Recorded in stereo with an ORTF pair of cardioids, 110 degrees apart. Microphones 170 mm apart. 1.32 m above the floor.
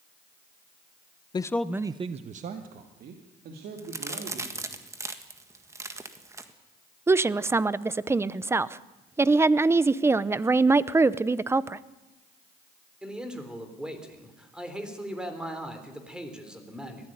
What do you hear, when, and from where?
1.3 s a man speaking: 25° left, 0.8 m; by 4.8 s 70° right, 4 m
3.8 s a crack: 15° right, 1.6 m
7.1 s a woman speaking: 15° right, 0.7 m
13.0 s a man speaking: 5° right, 3.5 m